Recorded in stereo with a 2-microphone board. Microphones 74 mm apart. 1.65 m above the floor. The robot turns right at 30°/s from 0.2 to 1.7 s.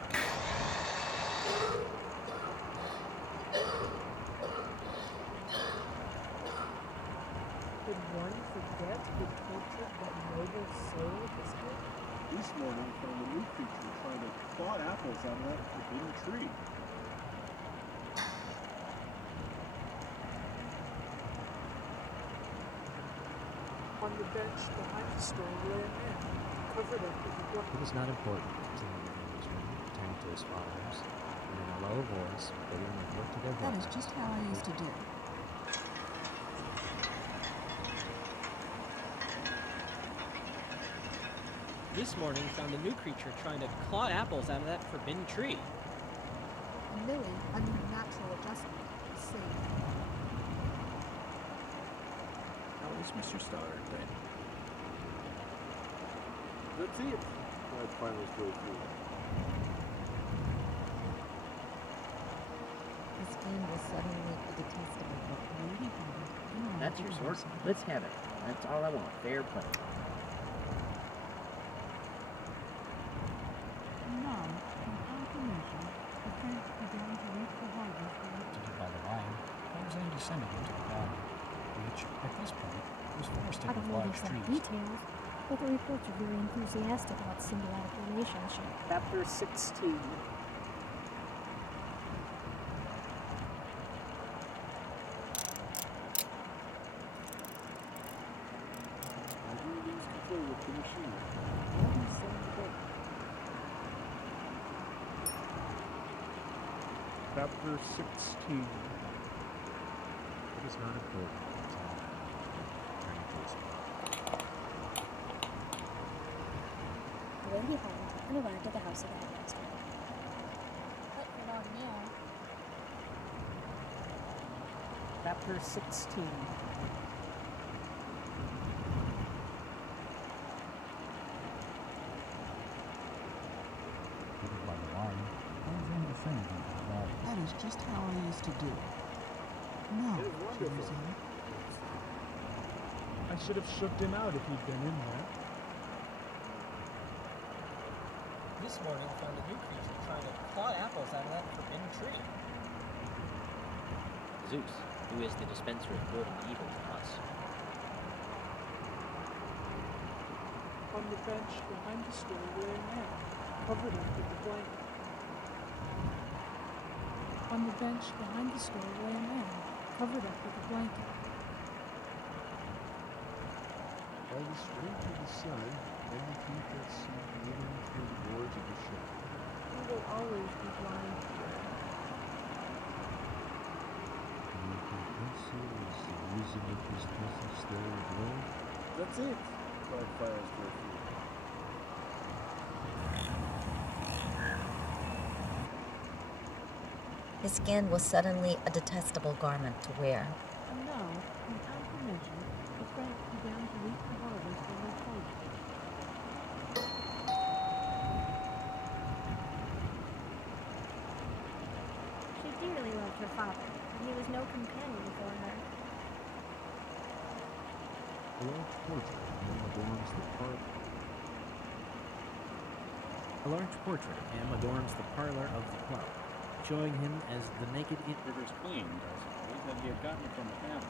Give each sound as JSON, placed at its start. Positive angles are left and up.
{"t": 0.1, "sound": "a hiss", "side_deg": 10}
{"t": 1.4, "sound": "a cough", "side_deg": -75}
{"t": 7.9, "sound": "a woman speaking", "side_deg": 40}
{"t": 12.3, "sound": "a man speaking", "side_deg": 55}
{"t": 18.2, "sound": "a clap", "side_deg": -65}
{"t": 24.0, "sound": "a woman speaking", "side_deg": -50}
{"t": 27.7, "sound": "a man speaking", "side_deg": -75}
{"t": 33.6, "sound": "a woman speaking", "side_deg": -70}
{"t": 35.7, "sound": "a chime", "side_deg": -35}
{"t": 42.0, "sound": "a man speaking", "side_deg": 10}
{"t": 46.9, "sound": "a woman speaking", "side_deg": 60}
{"t": 52.8, "sound": "a man speaking", "side_deg": -35}
{"t": 56.8, "sound": "a man speaking", "side_deg": 20}
{"t": 63.2, "sound": "a woman speaking", "side_deg": 65}
{"t": 65.5, "sound": "a woman speaking", "side_deg": -5}
{"t": 66.8, "sound": "a man speaking", "side_deg": 20}
{"t": 69.7, "sound": "a finger snap", "side_deg": -50}
{"t": 74.0, "sound": "a woman speaking", "side_deg": -35}
{"t": 78.5, "sound": "a man speaking", "side_deg": -5}
{"t": 83.7, "sound": "a woman speaking", "side_deg": -30}
{"t": 88.9, "sound": "a man speaking", "side_deg": -45}
{"t": 95.3, "sound": "cutlery clinking", "side_deg": -20}
{"t": 99.5, "sound": "a man speaking", "side_deg": 30}
{"t": 105.3, "sound": "a bell", "side_deg": -60}
{"t": 107.3, "sound": "a man speaking", "side_deg": -25}
{"t": 110.6, "sound": "a man speaking", "side_deg": -50}
{"t": 114.0, "sound": "crushing", "side_deg": 20}
{"t": 117.4, "sound": "a woman speaking", "side_deg": -45}
{"t": 121.2, "sound": "a woman speaking", "side_deg": -90}
{"t": 125.2, "sound": "a man speaking", "side_deg": 45}
{"t": 134.4, "sound": "a man speaking", "side_deg": -35}
{"t": 137.2, "sound": "a woman speaking", "side_deg": -65}
{"t": 140.2, "sound": "a man speaking", "side_deg": 35}
{"t": 143.3, "sound": "a man speaking", "side_deg": 80}
{"t": 148.6, "sound": "a man speaking", "side_deg": -65}
{"t": 154.4, "sound": "a man speaking", "side_deg": 10}
{"t": 160.9, "sound": "a woman speaking", "side_deg": 5}
{"t": 167.5, "sound": "a woman speaking", "side_deg": 70}
{"t": 174.3, "sound": "a man speaking", "side_deg": 55}
{"t": 179.7, "sound": "a woman speaking", "side_deg": -10}
{"t": 184.5, "sound": "a man speaking", "side_deg": -90}
{"t": 188.9, "sound": "a man speaking", "side_deg": -75}
{"t": 193.0, "sound": "a bird", "side_deg": -30}
{"t": 197.4, "sound": "a woman speaking", "side_deg": -10}
{"t": 200.7, "sound": "a woman speaking", "side_deg": 25}
{"t": 206.8, "sound": "a doorbell", "side_deg": -65}
{"t": 212.4, "sound": "a woman speaking", "side_deg": 25}
{"t": 218.4, "sound": "a man speaking", "side_deg": 75}
{"t": 223.4, "sound": "a man speaking", "side_deg": -30}
{"t": 228.2, "sound": "a man speaking", "side_deg": 20}